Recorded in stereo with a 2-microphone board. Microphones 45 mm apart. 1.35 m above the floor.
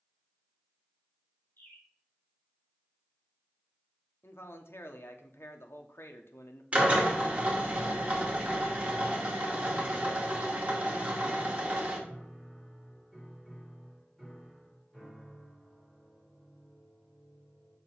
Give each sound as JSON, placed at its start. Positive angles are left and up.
{"t": 1.6, "sound": "a bird", "side_deg": 55, "distance_m": 2.5}
{"t": 4.2, "sound": "a man speaking", "side_deg": 65, "distance_m": 0.9}
{"t": 6.7, "sound": "a drill", "side_deg": -30, "distance_m": 1.9}
{"t": 12.1, "sound": "a piano", "side_deg": 5, "distance_m": 3.0}